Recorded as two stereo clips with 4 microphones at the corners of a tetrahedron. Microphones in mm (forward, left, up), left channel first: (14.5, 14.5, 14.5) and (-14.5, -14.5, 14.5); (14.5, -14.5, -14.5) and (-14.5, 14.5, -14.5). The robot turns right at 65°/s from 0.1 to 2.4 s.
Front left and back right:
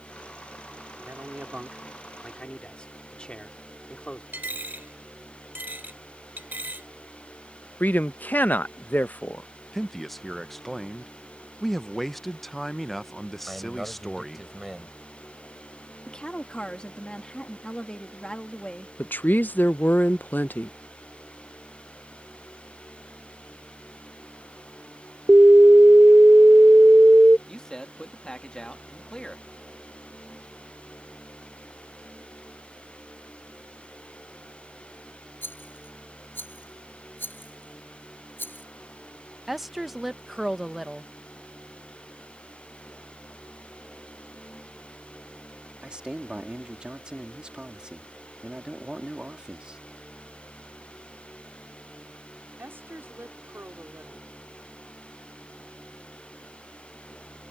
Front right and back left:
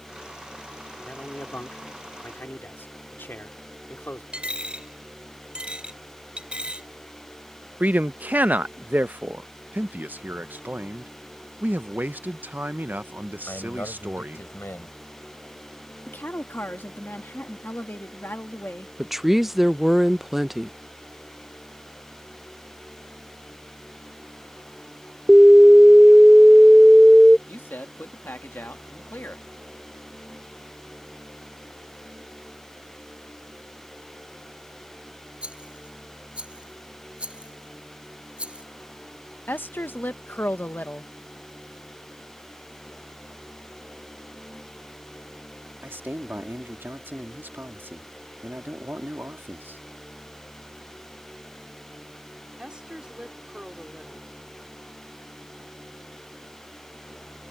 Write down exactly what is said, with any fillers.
Not only a bunk, my tiny desk, a chair, and clothes. Freedom cannot, therefore. Pentheus here exclaimed, "We have wasted time enough on this silly story." The cattle cars of the Manhattan elevated rattled away. But trees there were in plenty. You said put the package out and clear. Esther's lip curled a little. I stand by Andrew Johnson and his policy, and I don't want no office. Esther's lip curled a little.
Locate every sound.
1.0 s a man speaking: 110° right; by 4.2 s 20° right
4.3 s a dropped coin: 165° right
7.8 s a man speaking: 90° left
9.7 s a man speaking: 130° left
13.5 s a man speaking: 50° right
16.1 s a woman speaking: 20° right
19.0 s a woman speaking: 55° left
25.3 s an alarm: 160° right
27.5 s a man speaking: 25° right
35.4 s a rattle: 75° left
39.5 s a woman speaking: 50° right
45.8 s a man speaking: 160° left
52.6 s a woman speaking: 160° right